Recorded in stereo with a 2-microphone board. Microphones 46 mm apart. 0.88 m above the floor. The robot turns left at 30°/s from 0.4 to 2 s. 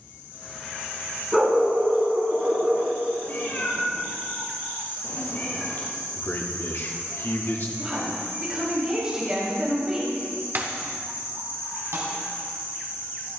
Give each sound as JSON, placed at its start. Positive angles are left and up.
{"t": 1.3, "sound": "a dog barking", "side_deg": -5, "distance_m": 3.0}
{"t": 3.2, "sound": "a cat meowing", "side_deg": 45, "distance_m": 4.0}
{"t": 6.2, "sound": "a man speaking", "side_deg": 60, "distance_m": 1.9}
{"t": 7.8, "sound": "a woman speaking", "side_deg": -15, "distance_m": 6.5}
{"t": 10.6, "sound": "breaking glass", "side_deg": -50, "distance_m": 1.4}
{"t": 11.9, "sound": "a thud", "side_deg": -85, "distance_m": 3.5}